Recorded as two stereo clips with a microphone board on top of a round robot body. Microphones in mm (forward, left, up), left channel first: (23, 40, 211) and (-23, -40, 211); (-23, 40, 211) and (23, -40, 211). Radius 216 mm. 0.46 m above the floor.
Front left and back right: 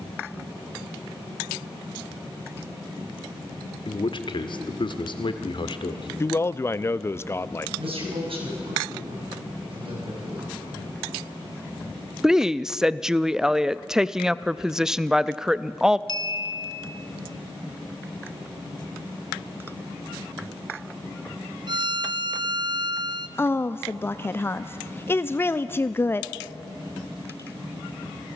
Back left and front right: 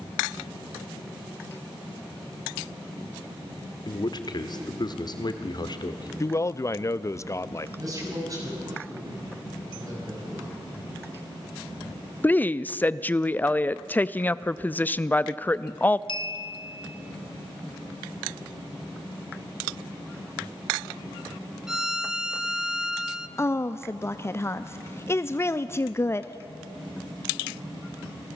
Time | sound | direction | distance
3.9 | a man speaking | 85° left | 1.8 m
6.2 | a man speaking | 95° left | 0.8 m
7.8 | a man speaking | 110° right | 6.5 m
12.2 | a woman speaking | 160° left | 0.7 m
16.1 | a clink | 95° left | 1.6 m
21.7 | a violin | 145° right | 0.9 m
23.4 | a woman speaking | 95° left | 0.8 m